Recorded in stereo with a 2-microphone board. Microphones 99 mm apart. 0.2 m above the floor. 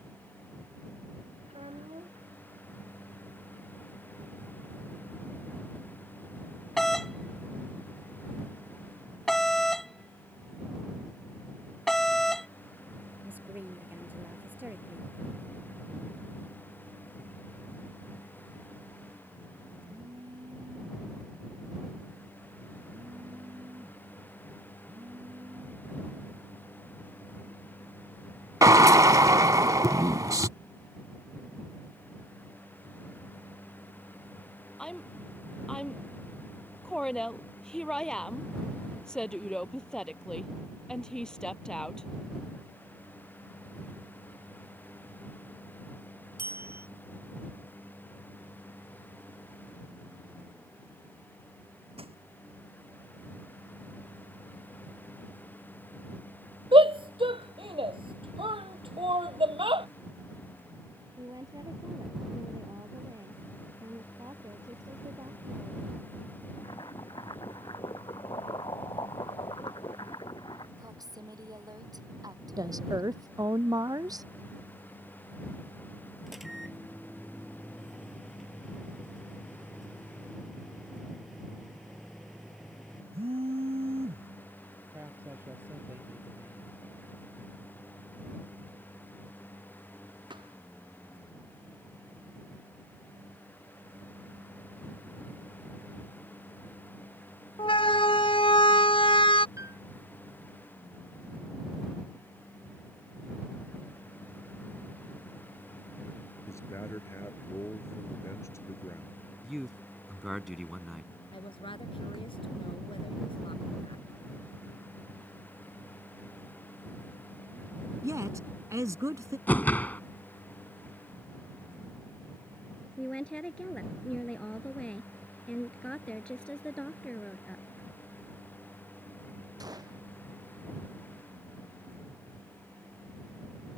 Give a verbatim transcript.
Miss Green began to laugh hysterically. I'm... I'm... Coronel, here I am, said Udo pathetically, and he stepped out. Mister Penis, turn toward the mountain! We went to the planet, nearly all the way, and the process is just a back to Proximity alert active. Does Earth own Mars? Perhaps that's just something. Battered hat rolled from the bench to the ground. Youth on guard duty one night. I was rather curious to know whether he was locking it up. Yet, as good thi- We went at a gallop nearly all the way, and got there just as the doctor rode up.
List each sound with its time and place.
1.5 s a child speaking: 80° right
6.8 s a doorbell: 5° left (ahead or behind)
13.2 s a woman speaking: 20° right (ahead or behind)
19.9 s a phone buzzing: 65° right (ahead or behind)
28.6 s a drill: 35° right (ahead or behind)
34.8 s a woman speaking: 5° left (ahead or behind)
46.4 s a bell: 55° left (ahead or behind)
52.0 s crushing: 75° right (ahead or behind)
56.7 s a shout: 60° right (ahead or behind)
61.2 s a woman speaking: 40° right (ahead or behind)
66.6 s boiling: 50° left (ahead or behind)
70.8 s a woman speaking: 40° right (ahead or behind)
72.6 s a woman speaking: 40° right (ahead or behind)
76.3 s a microwave: centre (ahead or behind)
83.1 s a phone buzzing: 75° right (ahead or behind)
84.9 s a man speaking: 25° right (ahead or behind)
90.3 s a thud: 50° right (ahead or behind)
97.6 s a siren: 60° left (ahead or behind)
99.6 s a piano: 30° right (ahead or behind)
106.5 s a man speaking: 30° left (ahead or behind)
109.4 s a man speaking: centre (ahead or behind)
111.3 s a woman speaking: 60° left (ahead or behind)
118.0 s a man speaking: 30° right (ahead or behind)
119.5 s a whoosh: 15° left (ahead or behind)
123.0 s a woman speaking: 10° left (ahead or behind)
129.6 s a gunshot: 40° right (ahead or behind)